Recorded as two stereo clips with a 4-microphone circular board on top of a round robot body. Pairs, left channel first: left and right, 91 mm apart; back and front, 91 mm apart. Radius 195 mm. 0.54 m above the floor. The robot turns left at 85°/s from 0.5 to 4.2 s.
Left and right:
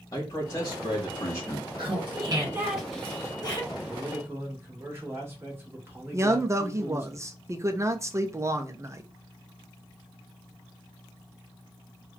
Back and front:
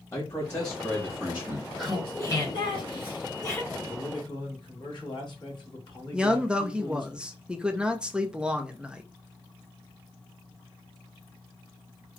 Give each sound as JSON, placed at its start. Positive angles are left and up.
{"t": 0.1, "sound": "a man speaking", "azimuth_deg": 125, "distance_m": 1.7}
{"t": 1.8, "sound": "laughter", "azimuth_deg": -90, "distance_m": 1.9}
{"t": 3.7, "sound": "a man speaking", "azimuth_deg": -110, "distance_m": 1.9}
{"t": 6.1, "sound": "a man speaking", "azimuth_deg": -70, "distance_m": 0.8}